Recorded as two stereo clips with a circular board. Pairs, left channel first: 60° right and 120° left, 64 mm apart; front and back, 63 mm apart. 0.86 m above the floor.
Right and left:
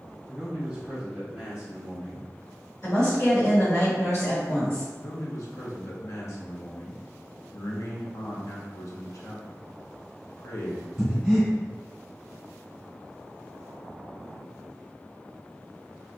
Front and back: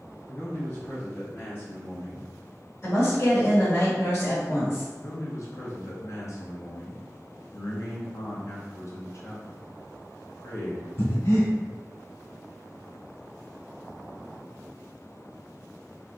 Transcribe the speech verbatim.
Nobody was present at Mass in the morning. I must get in the night nurse at once. Nobody was present at Mass in the morning. And remained on afterwards in the chapel. Prayed.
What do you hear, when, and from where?
0.3 s a man speaking: 40° left, 1.5 m
2.8 s a woman speaking: 30° right, 1.7 m
5.0 s a man speaking: 30° right, 0.9 m
11.0 s breathing: 40° left, 1.6 m